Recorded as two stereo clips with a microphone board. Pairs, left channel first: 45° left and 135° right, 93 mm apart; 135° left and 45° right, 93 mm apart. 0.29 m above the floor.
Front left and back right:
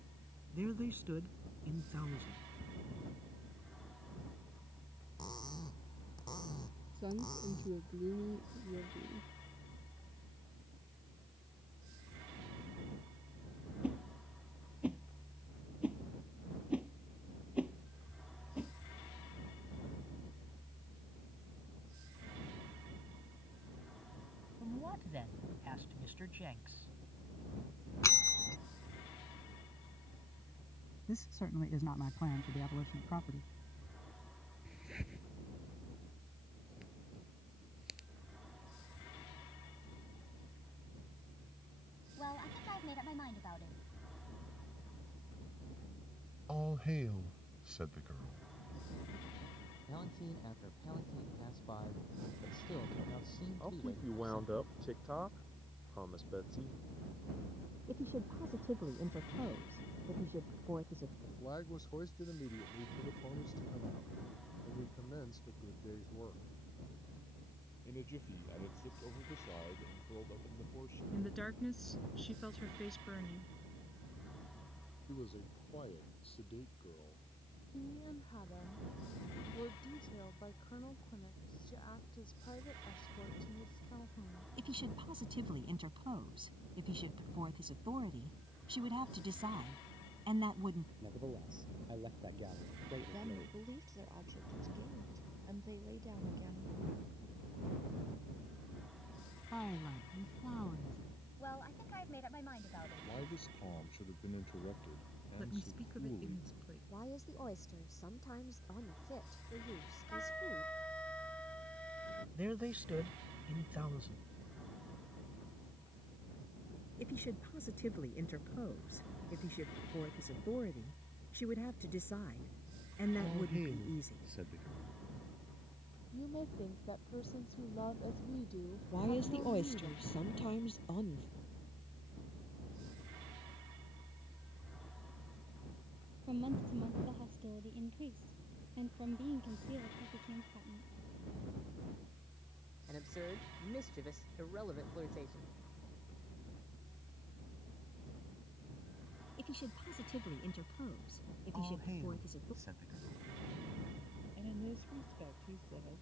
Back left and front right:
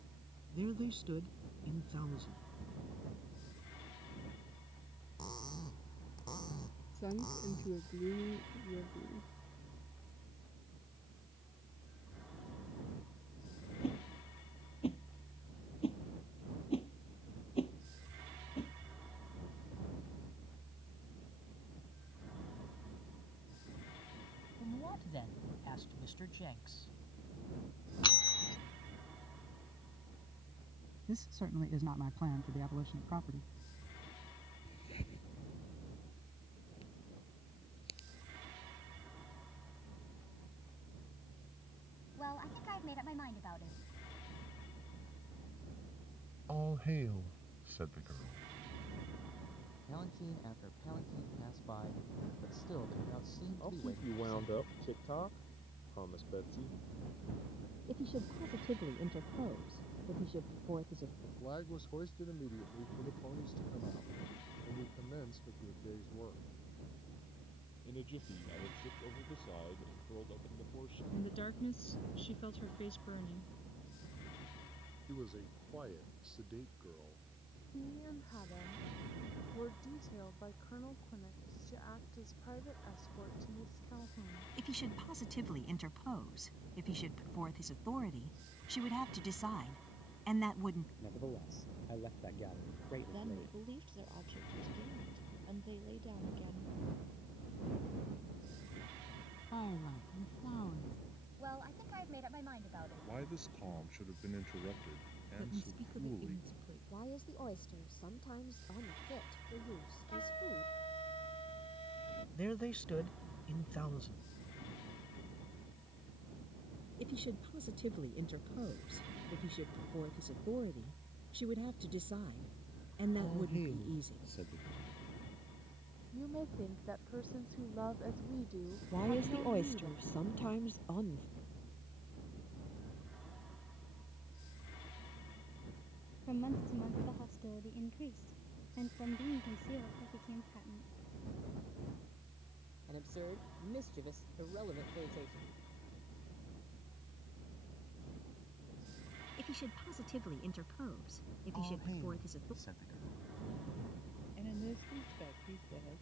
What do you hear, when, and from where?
0.5 s a man speaking: 70° right
2.6 s ticking: 60° right
5.2 s cutlery clinking: 90° left
7.0 s a woman speaking: 170° right
13.8 s a whoosh: 150° left
24.6 s a man speaking: 160° left
28.0 s a bell: 100° left
31.1 s a man speaking: 10° right
34.6 s a crack: 140° left
42.2 s a woman speaking: 80° left
46.5 s a man speaking: 70° right
49.9 s a man speaking: 85° left
53.6 s a man speaking: 140° left
57.9 s a woman speaking: 70° right
61.2 s a man speaking: 95° left
67.8 s a man speaking: 105° left
71.1 s a woman speaking: 135° left
75.1 s a man speaking: 35° left
77.7 s a woman speaking: 85° left
84.6 s a woman speaking: 135° right
91.0 s a man speaking: 175° right
93.1 s a woman speaking: 80° right
99.5 s a woman speaking: 130° left
101.4 s a woman speaking: 5° right
103.0 s a man speaking: 40° left
105.4 s a woman speaking: 55° right
106.9 s a woman speaking: 100° left
110.1 s a flute: 125° left
112.3 s a man speaking: 175° right
117.0 s a woman speaking: 20° right
123.2 s a man speaking: 145° left
126.1 s a woman speaking: 30° left
128.9 s a woman speaking: 65° left
136.3 s a woman speaking: 160° right
142.9 s a man speaking: 50° right
149.4 s a woman speaking: 40° left
151.5 s a man speaking: 175° left
154.4 s a woman speaking: 155° right